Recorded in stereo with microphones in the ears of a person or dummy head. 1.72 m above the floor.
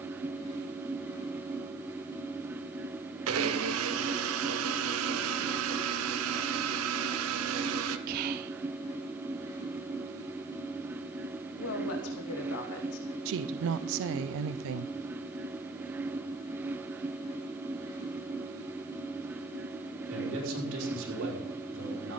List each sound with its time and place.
3.3 s a blender: 85° right, 1.1 m
8.1 s whispering: 40° right (ahead or behind), 0.6 m
11.6 s a woman speaking: 75° left (ahead or behind), 2.5 m
13.2 s a woman speaking: 70° right (ahead or behind), 0.6 m
20.1 s a man speaking: 80° right, 5 m